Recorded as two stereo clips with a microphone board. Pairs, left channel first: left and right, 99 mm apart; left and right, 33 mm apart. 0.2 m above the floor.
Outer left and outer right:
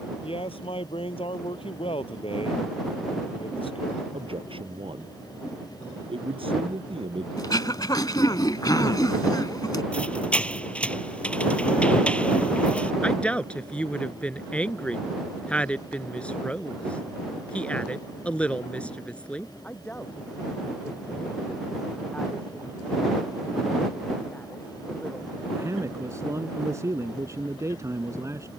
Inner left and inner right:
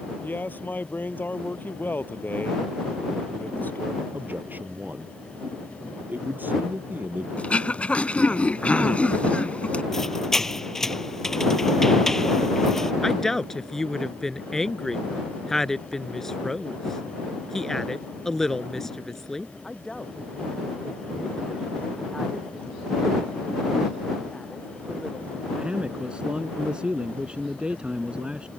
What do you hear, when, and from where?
0.2 s a man speaking: 70° left (ahead or behind)
4.1 s a man speaking: 70° right (ahead or behind)
7.4 s throat clearing: 45° left (ahead or behind)
9.9 s a squeak: 15° left (ahead or behind)
13.0 s a woman speaking: 10° left (ahead or behind)
19.6 s a woman speaking: 15° left (ahead or behind)
25.6 s a man speaking: 30° right (ahead or behind)